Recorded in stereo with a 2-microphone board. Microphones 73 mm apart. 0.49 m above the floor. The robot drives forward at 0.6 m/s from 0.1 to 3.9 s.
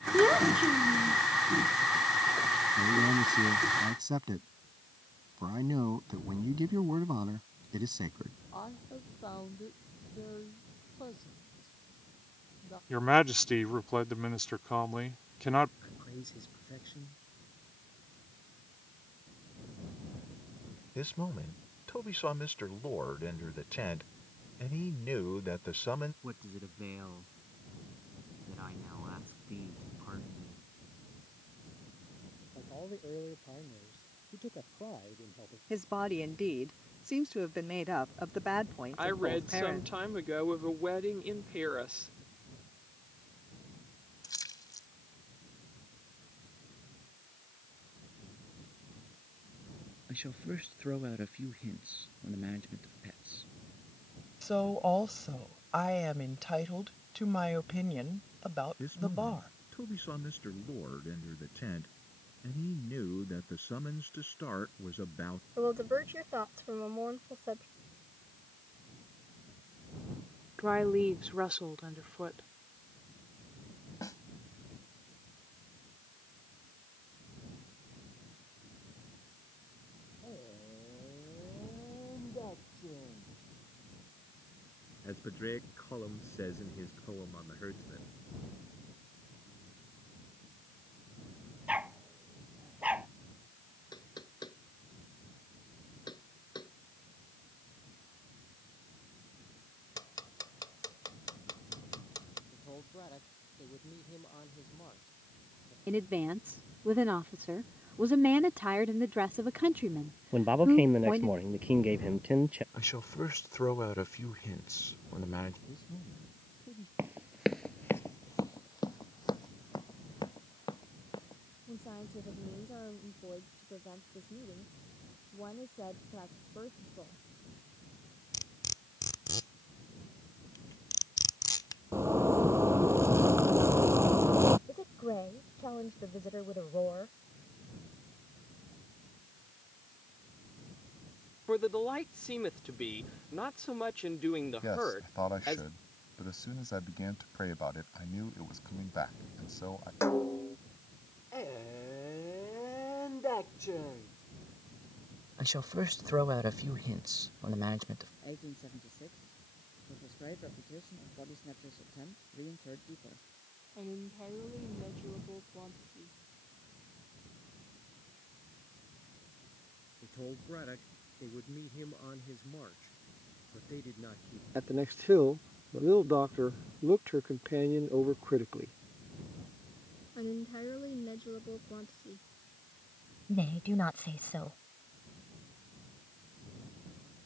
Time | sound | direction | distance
0.1 | a child speaking | 15° right (ahead or behind) | ?
2.8 | a man speaking | 65° right (ahead or behind) | ?
8.5 | a woman speaking | 80° left | ?
12.9 | a man speaking | 5° left (ahead or behind) | ?
15.8 | a man speaking | 75° left (ahead or behind) | ?
20.9 | a man speaking | 25° left (ahead or behind) | ?
26.2 | a man speaking | 30° right (ahead or behind) | ?
32.5 | a man speaking | 65° left (ahead or behind) | ?
35.7 | a woman speaking | 10° right (ahead or behind) | ?
38.9 | a woman speaking | 15° right (ahead or behind) | ?
44.2 | a splash | 60° left (ahead or behind) | ?
50.1 | a man speaking | 20° right (ahead or behind) | ?
54.4 | a woman speaking | centre (ahead or behind) | ?
58.8 | a man speaking | 30° left (ahead or behind) | ?
65.6 | a woman speaking | 35° right (ahead or behind) | ?
70.6 | a woman speaking | 15° right (ahead or behind) | ?
74.0 | a snare drum | 55° left (ahead or behind) | ?
80.2 | a man speaking | 75° left (ahead or behind) | ?
85.0 | a man speaking | 40° left (ahead or behind) | ?
91.7 | a dog barking | 20° right (ahead or behind) | ?
93.9 | knocking | 80° left | ?
100.0 | ticking | 65° left (ahead or behind) | ?
102.5 | a man speaking | 80° left | ?
105.9 | a woman speaking | 25° right (ahead or behind) | ?
110.3 | a man speaking | 20° right (ahead or behind) | ?
112.7 | a man speaking | 45° left (ahead or behind) | ?
115.7 | a man speaking | 85° left | ?
117.0 | running footsteps | 35° right (ahead or behind) | ?
121.7 | a woman speaking | 40° left (ahead or behind) | ?
128.3 | cutlery clinking | 55° left (ahead or behind) | ?
131.9 | a zipper | 40° right (ahead or behind) | ?
134.7 | a woman speaking | 65° left (ahead or behind) | ?
141.5 | a man speaking | 15° left (ahead or behind) | ?
144.6 | a man speaking | 60° left (ahead or behind) | ?
150.0 | a snare drum | 35° left (ahead or behind) | ?
151.3 | a man speaking | 40° left (ahead or behind) | ?
155.4 | a man speaking | 65° right (ahead or behind) | ?
158.2 | a man speaking | 70° left (ahead or behind) | ?
163.8 | a woman speaking | 5° right (ahead or behind) | ?
170.0 | a man speaking | 45° left (ahead or behind) | ?
174.6 | a man speaking | 35° right (ahead or behind) | ?
180.2 | a woman speaking | 80° left | ?
183.3 | a woman speaking | 25° left (ahead or behind) | ?